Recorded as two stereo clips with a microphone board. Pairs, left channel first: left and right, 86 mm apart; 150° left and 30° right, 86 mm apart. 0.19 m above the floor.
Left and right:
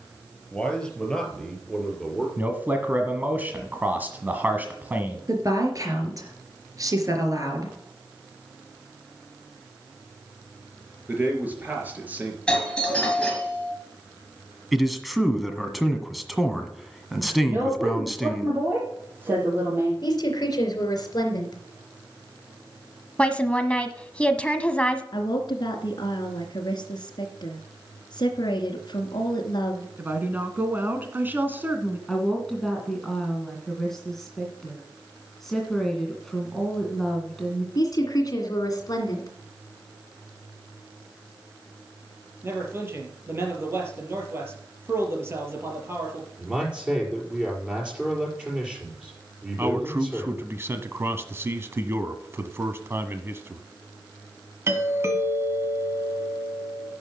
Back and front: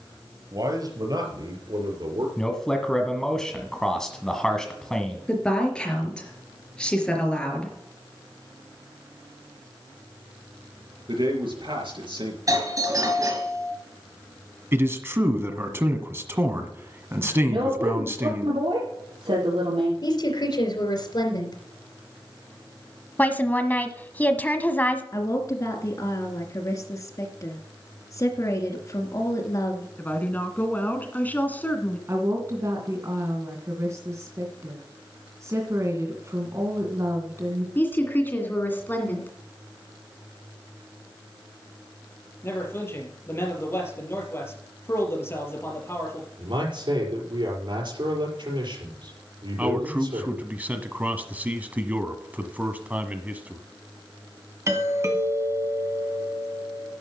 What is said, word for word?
Why is monotony one of the worst? No flicker of emotion crossed the harshed plain. Goodbye, Count, she said aloud. The day was past at Saint It is true that her tunic was torn and stained no, with brown stain. My boy, said the little man. These two creatures were resplendent. Twice in one night he had turned his eyes. I walked about the aisle like a restless spectre, separated from all it loved. If I do not go out, I shall certainly. I walked about the aisle like a restless spectre, separated from all it loved. And these two creatures were resplendent. Never flinching, the men of the West and Northwest hurled themselves upon the powerful. You might say that we are master electronicians. Our troops were to be sent across the seas to Europe for the first time in history.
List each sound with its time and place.
0.5 s a man speaking: 15° left, 3 m; by 2.3 s straight ahead, 4 m
2.4 s a man speaking: 130° right, 1.4 m
5.3 s a woman speaking: 130° right, 3.5 m
11.1 s a man speaking: 20° right, 4 m
12.5 s a doorbell: 10° left, 3.5 m
14.7 s a man speaking: straight ahead, 1.5 m
17.5 s a woman speaking: 30° right, 4.5 m
20.0 s a woman speaking: 125° left, 3 m
23.2 s a woman speaking: 135° left, 1.1 m
25.1 s a woman speaking: 110° left, 1.9 m
30.0 s a woman speaking: 145° right, 1.9 m
32.1 s a woman speaking: 5° left, 2 m
37.8 s a woman speaking: 90° left, 2 m
42.4 s a man speaking: 150° right, 4 m
46.4 s a man speaking: 10° right, 5.5 m
49.6 s a man speaking: 80° right, 1.1 m
54.7 s a doorbell: 55° right, 1.7 m